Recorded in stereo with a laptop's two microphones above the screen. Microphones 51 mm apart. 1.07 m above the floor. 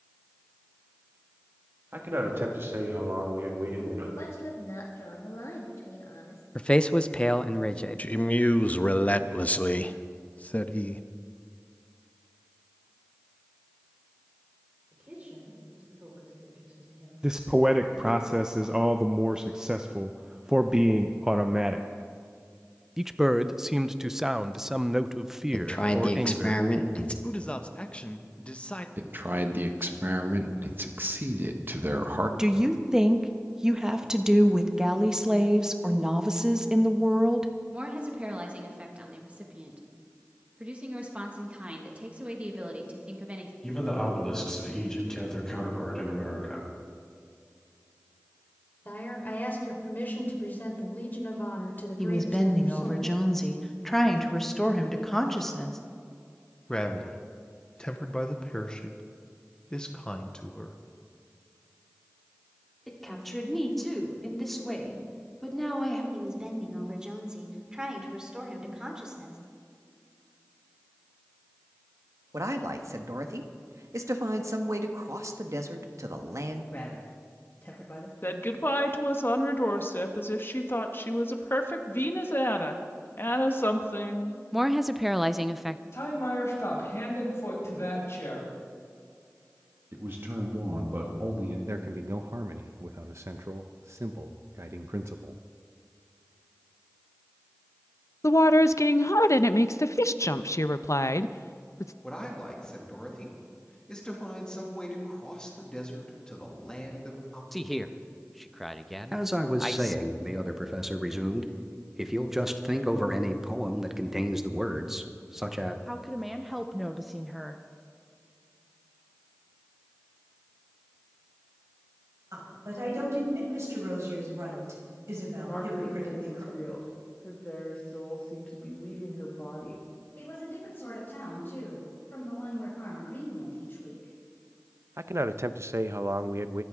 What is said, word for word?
I cannot attempt to say how long we had waited in a But you have not drawn the line between honest Her face was pale and rigid. She mused relentlessly, said he. the kitchen, thought Olivia kissing him. This poetic process is all the more successful for being automatic. Each bird seemed to sound some note of fear. We tried or the anger. experiment. Udazov's action decided. They tried the experiment and succeeded to their heart. Do you think you have to do with galley slaves or novices in the world? More has a paralyzing effect on the recipient, producing a response in kind that takes away the ability to think of anything. Even the obelisks of Egypt have their counterpart in America. Sire, I ask your permission to present the Legion of Honor to the He was bending over Jonesy, trying to restore him to consciousness. Gravity, tempered by the parachute, is kind to her. It captured me, too, in this way. But now I have... He was bending over Jonesy, trying to restore him to consciousness. What I'd like, said Dorothy, is to find some way to cross the desert to the land. Gravity, tempered by the... Said goodbye to us on her doorstep as if she thought she was a perfect Venus Anna. Anna something. More has a paralyzing effect. Tie Meyer stop hand and foot to that chair. It was turned on, but only in... There can be no harmony without a central, simple, guiding principle. The water is getting hot and it makes the fish jump, she replied. It's... What I'd like, said Dorothy, is to find some way to cross the desert to the land of... See here, she cried again. As I was I saying, see. the other professor resumed, if you'll just think over any poem that contains the words, such as... How could a man help noticing her? Ah, but I don't admit Mister Rozier's right, Isabel. Marguerite quickly squealed. Her very soul seemed to be leaving her body. It was a different sort of town, too, from the one where Farmer Green went each week. I cannot attempt to say how long we had waited.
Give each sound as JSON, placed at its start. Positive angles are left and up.
{"t": 1.9, "sound": "a man speaking", "side_deg": -45, "distance_m": 1.7}
{"t": 4.2, "sound": "a woman speaking", "side_deg": 65, "distance_m": 1.9}
{"t": 6.5, "sound": "a man speaking", "side_deg": 20, "distance_m": 0.7}
{"t": 8.0, "sound": "a man speaking", "side_deg": 30, "distance_m": 0.8}
{"t": 14.9, "sound": "a woman speaking", "side_deg": -30, "distance_m": 4.5}
{"t": 17.2, "sound": "a man speaking", "side_deg": -10, "distance_m": 0.7}
{"t": 23.0, "sound": "a man speaking", "side_deg": -5, "distance_m": 0.6}
{"t": 25.5, "sound": "a man speaking", "side_deg": 20, "distance_m": 1.0}
{"t": 27.2, "sound": "a man speaking", "side_deg": 25, "distance_m": 1.2}
{"t": 29.0, "sound": "a man speaking", "side_deg": -40, "distance_m": 1.6}
{"t": 32.4, "sound": "a woman speaking", "side_deg": -10, "distance_m": 1.5}
{"t": 37.7, "sound": "a woman speaking", "side_deg": -25, "distance_m": 1.7}
{"t": 43.6, "sound": "a man speaking", "side_deg": 10, "distance_m": 6.5}
{"t": 48.9, "sound": "a woman speaking", "side_deg": 35, "distance_m": 4.0}
{"t": 52.0, "sound": "a woman speaking", "side_deg": 5, "distance_m": 1.0}
{"t": 56.7, "sound": "a man speaking", "side_deg": 15, "distance_m": 0.8}
{"t": 62.9, "sound": "a woman speaking", "side_deg": 5, "distance_m": 3.0}
{"t": 66.1, "sound": "a woman speaking", "side_deg": -15, "distance_m": 3.5}
{"t": 72.3, "sound": "a man speaking", "side_deg": -75, "distance_m": 1.3}
{"t": 76.7, "sound": "a man speaking", "side_deg": 40, "distance_m": 2.0}
{"t": 78.2, "sound": "a woman speaking", "side_deg": 45, "distance_m": 1.0}
{"t": 84.5, "sound": "a woman speaking", "side_deg": 0, "distance_m": 0.5}
{"t": 85.9, "sound": "a man speaking", "side_deg": 60, "distance_m": 6.5}
{"t": 89.9, "sound": "a man speaking", "side_deg": -45, "distance_m": 1.4}
{"t": 91.7, "sound": "a man speaking", "side_deg": -60, "distance_m": 0.5}
{"t": 98.2, "sound": "a woman speaking", "side_deg": 70, "distance_m": 0.6}
{"t": 102.0, "sound": "a man speaking", "side_deg": 15, "distance_m": 2.5}
{"t": 107.5, "sound": "a man speaking", "side_deg": 5, "distance_m": 1.0}
{"t": 109.1, "sound": "a man speaking", "side_deg": -5, "distance_m": 0.9}
{"t": 115.9, "sound": "a woman speaking", "side_deg": 0, "distance_m": 0.8}
{"t": 122.3, "sound": "a woman speaking", "side_deg": -65, "distance_m": 5.5}
{"t": 125.4, "sound": "a woman speaking", "side_deg": 25, "distance_m": 1.5}
{"t": 130.2, "sound": "a woman speaking", "side_deg": 40, "distance_m": 6.0}
{"t": 135.0, "sound": "a man speaking", "side_deg": -60, "distance_m": 0.5}